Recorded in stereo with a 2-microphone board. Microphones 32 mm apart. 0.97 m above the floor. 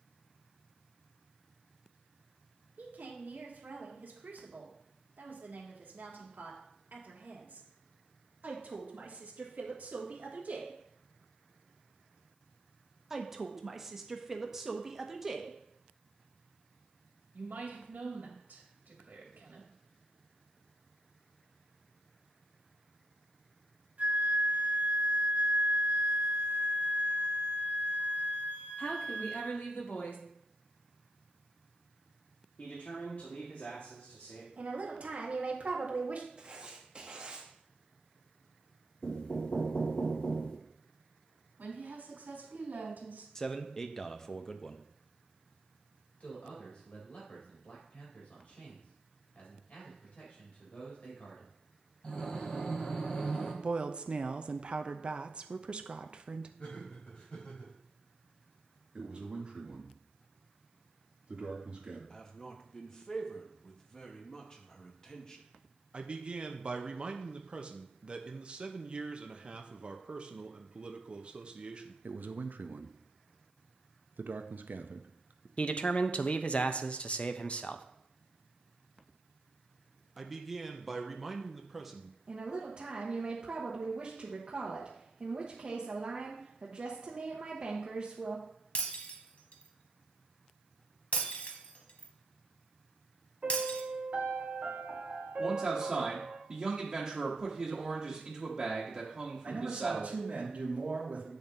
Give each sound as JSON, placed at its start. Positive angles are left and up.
{"t": 2.8, "sound": "a woman speaking", "side_deg": -75, "distance_m": 2.5}
{"t": 8.4, "sound": "a woman speaking", "side_deg": -60, "distance_m": 1.9}
{"t": 13.1, "sound": "a woman speaking", "side_deg": -15, "distance_m": 0.7}
{"t": 17.3, "sound": "a woman speaking", "side_deg": -80, "distance_m": 2.5}
{"t": 24.0, "sound": "a flute", "side_deg": -60, "distance_m": 1.5}
{"t": 28.8, "sound": "a woman speaking", "side_deg": 85, "distance_m": 1.8}
{"t": 32.6, "sound": "a man speaking", "side_deg": 60, "distance_m": 1.8}
{"t": 34.6, "sound": "a woman speaking", "side_deg": -50, "distance_m": 1.6}
{"t": 36.4, "sound": "writing", "side_deg": -30, "distance_m": 1.3}
{"t": 39.0, "sound": "knocking", "side_deg": 50, "distance_m": 1.9}
{"t": 41.6, "sound": "a woman speaking", "side_deg": -75, "distance_m": 3.5}
{"t": 43.4, "sound": "a man speaking", "side_deg": 15, "distance_m": 0.7}
{"t": 46.2, "sound": "a man speaking", "side_deg": 50, "distance_m": 3.5}
{"t": 52.0, "sound": "breathing", "side_deg": 35, "distance_m": 2.0}
{"t": 53.6, "sound": "a woman speaking", "side_deg": -35, "distance_m": 0.6}
{"t": 56.6, "sound": "laughter", "side_deg": 55, "distance_m": 4.5}
{"t": 58.9, "sound": "a man speaking", "side_deg": -35, "distance_m": 2.5}
{"t": 62.1, "sound": "a man speaking", "side_deg": 25, "distance_m": 1.3}
{"t": 65.9, "sound": "a man speaking", "side_deg": -35, "distance_m": 0.8}
{"t": 72.0, "sound": "a man speaking", "side_deg": -75, "distance_m": 0.6}
{"t": 75.6, "sound": "a man speaking", "side_deg": 40, "distance_m": 0.6}
{"t": 80.2, "sound": "a man speaking", "side_deg": -5, "distance_m": 0.9}
{"t": 82.3, "sound": "a woman speaking", "side_deg": -35, "distance_m": 1.0}
{"t": 88.8, "sound": "breaking glass", "side_deg": 45, "distance_m": 1.1}
{"t": 93.4, "sound": "a piano", "side_deg": -45, "distance_m": 1.6}
{"t": 95.4, "sound": "a man speaking", "side_deg": -25, "distance_m": 1.1}
{"t": 99.4, "sound": "a man speaking", "side_deg": -45, "distance_m": 2.0}